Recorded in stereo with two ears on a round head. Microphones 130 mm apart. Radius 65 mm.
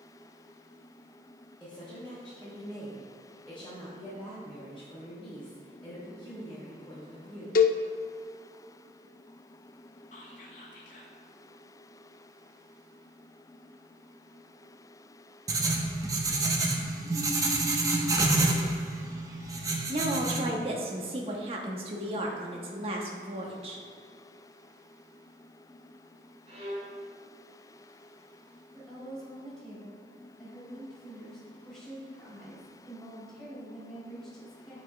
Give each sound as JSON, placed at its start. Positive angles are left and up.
{"t": 1.6, "sound": "a woman speaking", "side_deg": 5, "distance_m": 3.5}
{"t": 7.5, "sound": "a cowbell", "side_deg": 70, "distance_m": 0.6}
{"t": 10.1, "sound": "whispering", "side_deg": 55, "distance_m": 2.0}
{"t": 15.5, "sound": "writing", "side_deg": -25, "distance_m": 1.0}
{"t": 19.9, "sound": "a woman speaking", "side_deg": -40, "distance_m": 1.1}
{"t": 26.5, "sound": "a violin", "side_deg": -45, "distance_m": 3.0}
{"t": 28.7, "sound": "a woman speaking", "side_deg": 5, "distance_m": 3.5}